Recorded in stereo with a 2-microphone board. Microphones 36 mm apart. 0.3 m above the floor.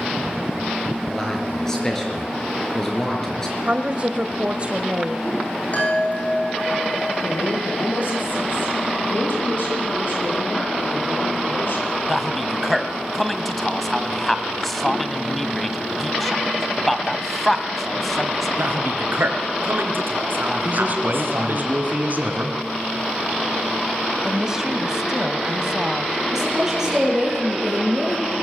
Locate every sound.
1.1 s a man speaking: 15° left (ahead or behind), 5.5 m
3.7 s a woman speaking: 35° right (ahead or behind), 1.0 m
5.7 s a chime: 45° left (ahead or behind), 9 m
7.2 s a woman speaking: 65° left (ahead or behind), 7 m
12.1 s a man speaking: centre (ahead or behind), 1.8 m
18.6 s a man speaking: 70° right (ahead or behind), 4 m
20.6 s a man speaking: 45° right (ahead or behind), 3.5 m
24.2 s a woman speaking: 15° right (ahead or behind), 1.6 m
26.3 s a woman speaking: 10° right (ahead or behind), 8 m